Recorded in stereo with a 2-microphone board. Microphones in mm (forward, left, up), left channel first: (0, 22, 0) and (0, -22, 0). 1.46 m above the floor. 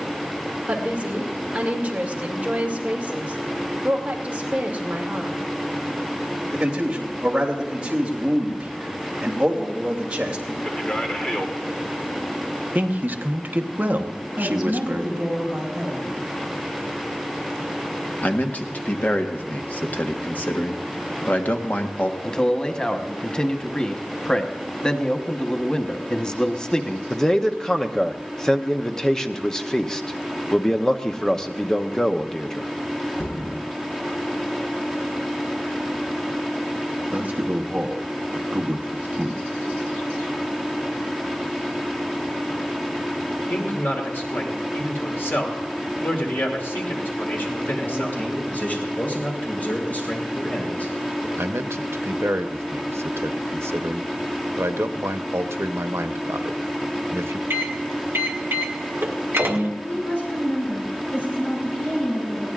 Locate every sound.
0.7 s a woman speaking: 30° right (ahead or behind), 2 m
6.5 s a man speaking: 20° right (ahead or behind), 3 m
10.6 s a man speaking: 25° left (ahead or behind), 1.5 m
12.8 s a man speaking: 40° right (ahead or behind), 1.1 m
14.4 s a woman speaking: 10° right (ahead or behind), 6 m
18.2 s a man speaking: 40° left (ahead or behind), 1.3 m
22.2 s a man speaking: 20° left (ahead or behind), 1.1 m
27.1 s a man speaking: 15° left (ahead or behind), 0.7 m
33.2 s a thud: 30° left (ahead or behind), 7 m
37.1 s a man speaking: 40° right (ahead or behind), 0.9 m
43.5 s a man speaking: 55° left (ahead or behind), 2.5 m
47.8 s a man speaking: 40° left (ahead or behind), 4.5 m
51.4 s a man speaking: 85° right, 0.9 m
57.5 s a microwave: 55° right (ahead or behind), 1.6 m
59.8 s a woman speaking: 35° left (ahead or behind), 6 m